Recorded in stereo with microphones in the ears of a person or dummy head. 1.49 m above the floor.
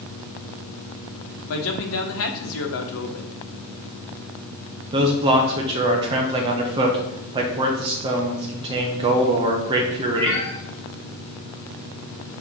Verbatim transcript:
By jumping down the hatches you're about to open. Those blocks which you are trampling underfoot, like worthless stones, contain gold ore of great purity.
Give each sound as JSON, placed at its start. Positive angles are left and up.
{"t": 1.5, "sound": "a man speaking", "side_deg": 85, "distance_m": 1.1}
{"t": 4.9, "sound": "a man speaking", "side_deg": -30, "distance_m": 0.8}
{"t": 10.2, "sound": "a cat meowing", "side_deg": 60, "distance_m": 2.5}